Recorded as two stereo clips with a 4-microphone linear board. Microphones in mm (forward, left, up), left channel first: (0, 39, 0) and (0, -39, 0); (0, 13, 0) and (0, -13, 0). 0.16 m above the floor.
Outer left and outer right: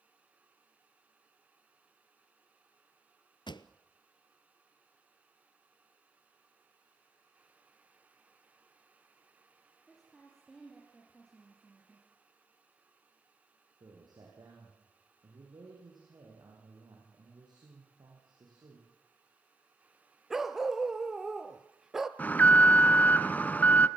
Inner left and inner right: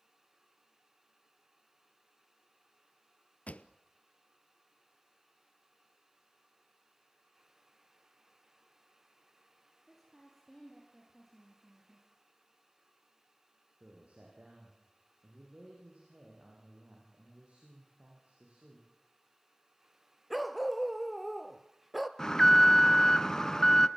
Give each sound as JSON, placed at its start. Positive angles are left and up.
{"t": 3.5, "sound": "a pop", "side_deg": 75, "distance_m": 0.8}
{"t": 9.9, "sound": "a woman speaking", "side_deg": 5, "distance_m": 4.5}
{"t": 13.8, "sound": "a man speaking", "side_deg": -65, "distance_m": 7.0}
{"t": 20.3, "sound": "a dog barking", "side_deg": -5, "distance_m": 1.0}
{"t": 22.2, "sound": "an alarm", "side_deg": 20, "distance_m": 1.1}